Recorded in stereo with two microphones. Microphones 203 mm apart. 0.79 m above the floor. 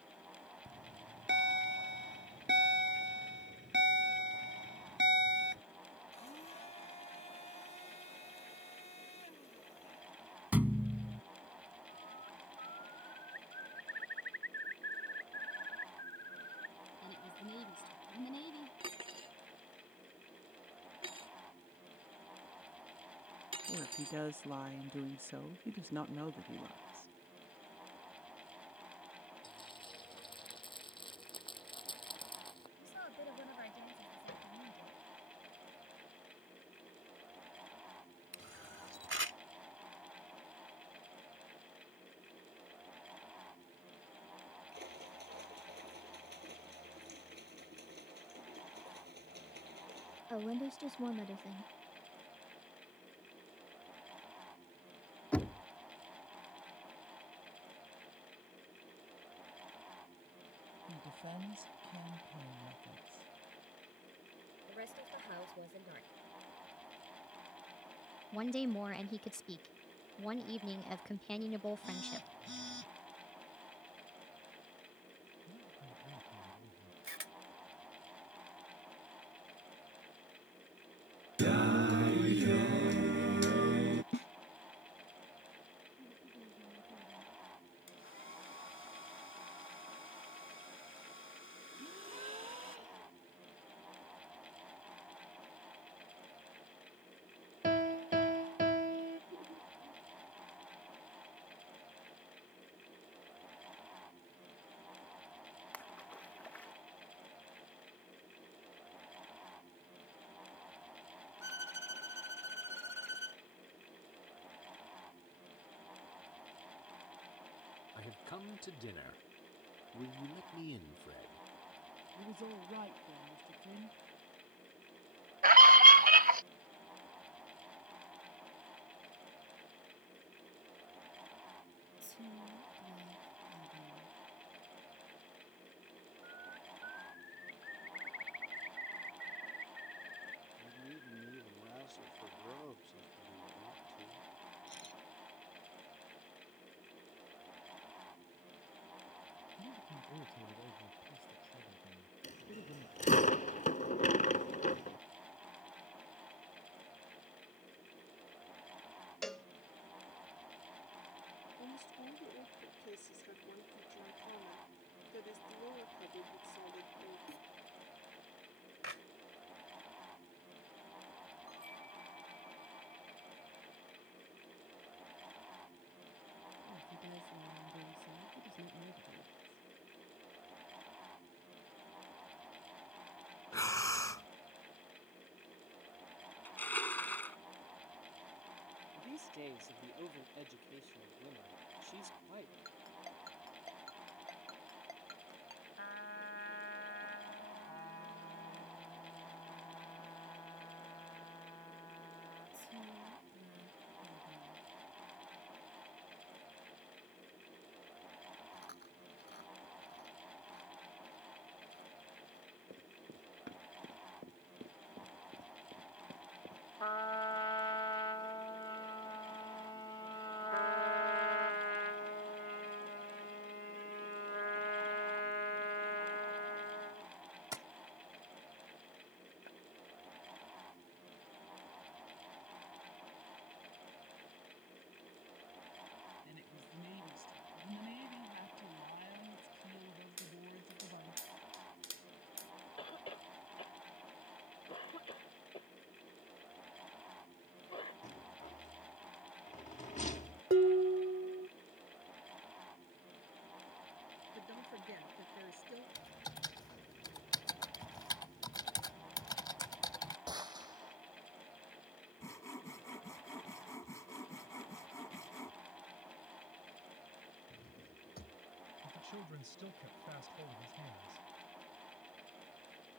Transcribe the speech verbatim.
Or if he does lie in doing so, he does not know that he lies. You saw a bit of one of our dances this afternoon. Oh, Windows just one other thing. Defense campaign methods. The rest of the house was in dark. One day more and he could speak. One evening of companionable friendship. I have come to dinner. Will you let me in, Fred? It was all right then, Mister King. Almost all the old bookcases have one feature in common, that is the lower cupboard with solid gold. If he does lie in doing so, he does not know that he lies. These days of the over-education of women, she's quite... Forget that there is still but the children still kept fast hold of his hands.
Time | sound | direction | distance
0.7 | a bell | 65° right (ahead or behind) | ?
6.1 | a blender | 30° left (ahead or behind) | ?
10.5 | a thud | 10° right (ahead or behind) | ?
11.9 | a bird | 50° right (ahead or behind) | ?
17.0 | a woman speaking | 25° left (ahead or behind) | ?
18.8 | cutlery clinking | 25° right (ahead or behind) | ?
23.7 | a woman speaking | 10° right (ahead or behind) | ?
29.4 | frying | 25° left (ahead or behind) | ?
32.8 | a woman speaking | 75° left (ahead or behind) | ?
34.3 | a microwave | 80° left | ?
38.3 | a camera shutter | 75° right (ahead or behind) | ?
44.7 | a splash | 55° right (ahead or behind) | ?
50.3 | a woman speaking | centre (ahead or behind) | ?
55.3 | knocking | 5° left (ahead or behind) | ?
60.9 | a woman speaking | 25° right (ahead or behind) | ?
64.7 | a woman speaking | 60° right (ahead or behind) | ?
68.3 | a woman speaking | 5° left (ahead or behind) | ?
71.8 | a phone buzzing | 70° right (ahead or behind) | ?
75.5 | a man speaking | 60° left (ahead or behind) | ?
77.0 | a camera shutter | 80° right | ?
81.4 | singing | 65° right (ahead or behind) | ?
84.1 | a snare drum | 70° left (ahead or behind) | ?
86.0 | a woman speaking | centre (ahead or behind) | ?
87.9 | a hair dryer | 80° left | ?
91.8 | a gasp | 35° right (ahead or behind) | ?
97.6 | a piano | 40° right (ahead or behind) | ?
99.3 | laughter | 80° right | ?
105.7 | a splash | 10° left (ahead or behind) | ?
111.4 | a violin | 15° right (ahead or behind) | ?
118.0 | a man speaking | 25° left (ahead or behind) | ?
122.2 | a woman speaking | 45° right (ahead or behind) | ?
125.4 | a scream | 45° right (ahead or behind) | ?
132.0 | a woman speaking | 60° right (ahead or behind) | ?
136.2 | a bird | 75° left (ahead or behind) | ?
140.6 | a man speaking | centre (ahead or behind) | ?
144.7 | a camera shutter | 70° left (ahead or behind) | ?
149.6 | a man speaking | 45° left (ahead or behind) | ?
152.2 | a dropped coin | 40° left (ahead or behind) | ?
159.2 | a cowbell | centre (ahead or behind) | ?
161.6 | a woman speaking | 55° left (ahead or behind) | ?
167.3 | a snare drum | 50° right (ahead or behind) | ?
168.8 | a clap | 85° right | ?
171.5 | a bell | 35° right (ahead or behind) | ?
176.7 | a woman speaking | 85° right | ?
183.5 | breathing | 15° left (ahead or behind) | ?
186.4 | crushing | 10° left (ahead or behind) | ?
188.9 | a man speaking | 35° right (ahead or behind) | ?
192.7 | a ringtone | 15° right (ahead or behind) | ?
195.8 | a trumpet | 65° left (ahead or behind) | ?
197.7 | a trumpet | 20° left (ahead or behind) | ?
202.5 | a woman speaking | 70° right (ahead or behind) | ?
208.5 | chewing | 55° left (ahead or behind) | ?
212.7 | running footsteps | 65° right (ahead or behind) | ?
216.8 | a trumpet | 25° left (ahead or behind) | ?
220.5 | a trumpet | 65° left (ahead or behind) | ?
227.5 | tapping | 15° right (ahead or behind) | ?
229.5 | a clap | 70° right (ahead or behind) | ?
236.2 | a woman speaking | 45° right (ahead or behind) | ?
240.2 | a pop | 85° right | ?
242.8 | a cough | 25° left (ahead or behind) | ?
248.0 | a rattle | 35° left (ahead or behind) | ?
250.5 | dishes clattering | 85° right | ?
254.3 | a woman speaking | 80° right | ?
255.9 | typing on a keyboard | 20° left (ahead or behind) | ?
260.3 | a gunshot | 20° right (ahead or behind) | ?
262.2 | sawing | 15° left (ahead or behind) | ?
267.5 | a drawer | 50° left (ahead or behind) | ?
268.8 | a man speaking | 80° right | ?